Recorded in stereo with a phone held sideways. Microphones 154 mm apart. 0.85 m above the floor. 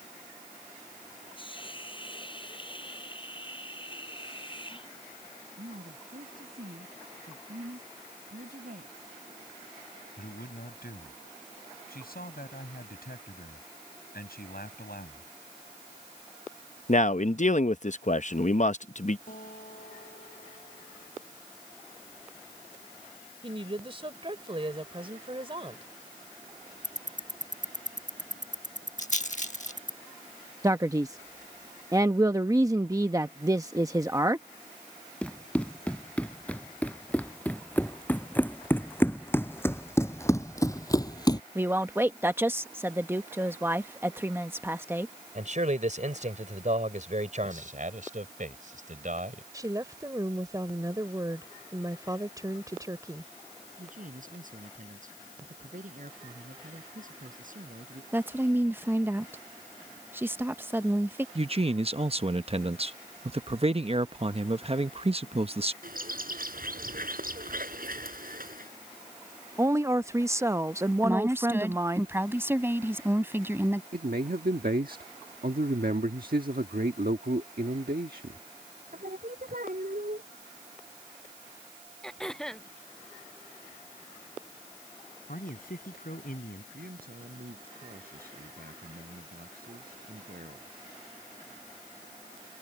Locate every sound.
1.4 s a hiss: 35° left (ahead or behind)
5.6 s a woman speaking: 75° right (ahead or behind)
10.2 s a man speaking: 80° left
16.9 s a man speaking: 55° left (ahead or behind)
19.3 s a guitar: 65° left (ahead or behind)
23.4 s a woman speaking: 35° right (ahead or behind)
26.8 s ticking: 55° right (ahead or behind)
29.0 s a rattle: 50° left (ahead or behind)
30.6 s a man speaking: 20° right (ahead or behind)
35.2 s running footsteps: 10° left (ahead or behind); by 41.4 s 25° left (ahead or behind)
41.5 s a woman speaking: 15° right (ahead or behind)
45.4 s a man speaking: 55° right (ahead or behind)
47.4 s a man speaking: 55° right (ahead or behind)
49.5 s a woman speaking: 25° right (ahead or behind)
53.8 s a man speaking: 60° right (ahead or behind)
58.1 s a woman speaking: 15° right (ahead or behind)
61.4 s a man speaking: 40° right (ahead or behind)
65.8 s a bird: 70° right (ahead or behind)
69.6 s a woman speaking: 20° right (ahead or behind)
71.0 s a woman speaking: 15° right (ahead or behind)
73.9 s a man speaking: 75° right (ahead or behind)
78.9 s singing: 60° right (ahead or behind)
82.0 s throat clearing: 5° left (ahead or behind)
85.3 s a man speaking: 70° left (ahead or behind)
86.7 s a man speaking: 75° right (ahead or behind)